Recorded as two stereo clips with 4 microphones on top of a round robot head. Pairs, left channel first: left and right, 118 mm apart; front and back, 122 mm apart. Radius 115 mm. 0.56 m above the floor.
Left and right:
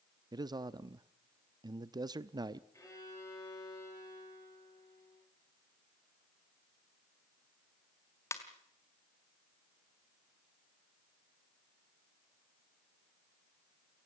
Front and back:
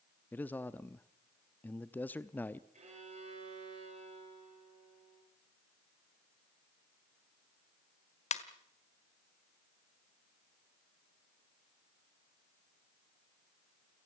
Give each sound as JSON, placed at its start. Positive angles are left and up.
{"t": 0.3, "sound": "a man speaking", "azimuth_deg": -70, "distance_m": 0.7}
{"t": 2.7, "sound": "a violin", "azimuth_deg": 155, "distance_m": 9.5}
{"t": 8.3, "sound": "a ringtone", "azimuth_deg": 20, "distance_m": 1.7}